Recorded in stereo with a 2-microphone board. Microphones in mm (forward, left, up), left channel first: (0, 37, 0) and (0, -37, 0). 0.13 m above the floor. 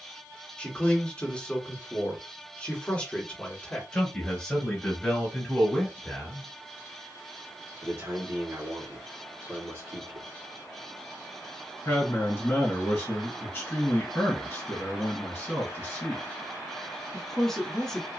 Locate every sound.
0.6 s a man speaking: 15° left (ahead or behind), 1.4 m
3.9 s a man speaking: 10° left (ahead or behind), 2 m
7.8 s a man speaking: 35° right (ahead or behind), 1.8 m
11.8 s a man speaking: 30° left (ahead or behind), 1.5 m
17.1 s a woman speaking: 5° left (ahead or behind), 1.1 m